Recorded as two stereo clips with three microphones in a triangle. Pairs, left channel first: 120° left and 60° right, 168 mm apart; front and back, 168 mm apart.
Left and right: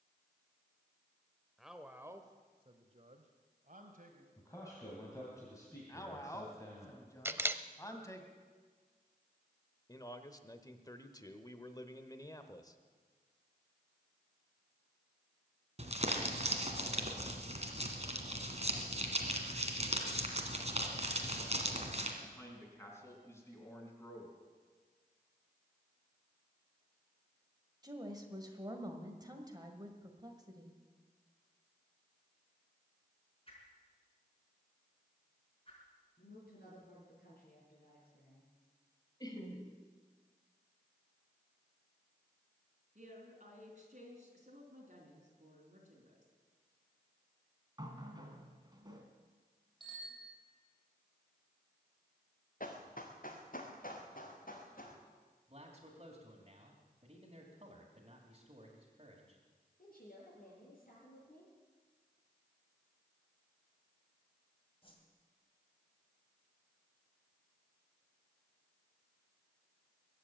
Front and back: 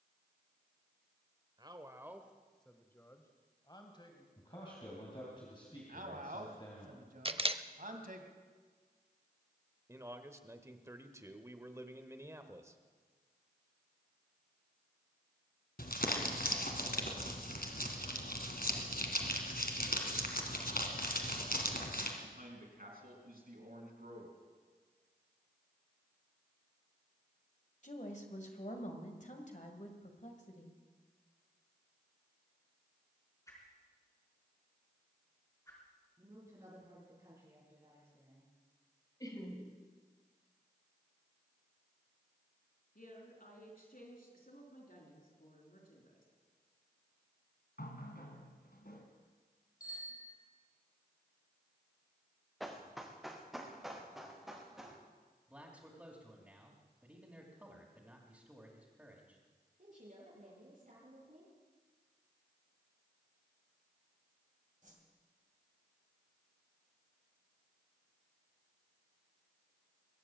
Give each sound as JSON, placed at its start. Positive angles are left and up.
{"t": 1.6, "sound": "a man speaking", "azimuth_deg": -150, "distance_m": 1.1}
{"t": 4.4, "sound": "a man speaking", "azimuth_deg": 55, "distance_m": 3.0}
{"t": 5.9, "sound": "a man speaking", "azimuth_deg": -170, "distance_m": 1.9}
{"t": 7.2, "sound": "a camera shutter", "azimuth_deg": -130, "distance_m": 0.6}
{"t": 9.9, "sound": "a man speaking", "azimuth_deg": 140, "distance_m": 1.0}
{"t": 15.8, "sound": "crumpling", "azimuth_deg": -15, "distance_m": 1.9}
{"t": 22.2, "sound": "a man speaking", "azimuth_deg": -165, "distance_m": 3.5}
{"t": 27.8, "sound": "a woman speaking", "azimuth_deg": 0, "distance_m": 1.7}
{"t": 33.5, "sound": "a whoosh", "azimuth_deg": 70, "distance_m": 5.0}
{"t": 36.2, "sound": "a woman speaking", "azimuth_deg": 120, "distance_m": 4.5}
{"t": 39.2, "sound": "laughter", "azimuth_deg": 60, "distance_m": 2.0}
{"t": 43.0, "sound": "a woman speaking", "azimuth_deg": -20, "distance_m": 4.0}
{"t": 47.8, "sound": "a running tap", "azimuth_deg": 5, "distance_m": 1.9}
{"t": 49.8, "sound": "a bicycle bell", "azimuth_deg": 30, "distance_m": 10.0}
{"t": 52.6, "sound": "running footsteps", "azimuth_deg": 90, "distance_m": 2.5}
{"t": 55.5, "sound": "a man speaking", "azimuth_deg": -105, "distance_m": 2.0}
{"t": 59.8, "sound": "a woman speaking", "azimuth_deg": 145, "distance_m": 7.0}
{"t": 64.8, "sound": "a whoosh", "azimuth_deg": 165, "distance_m": 2.5}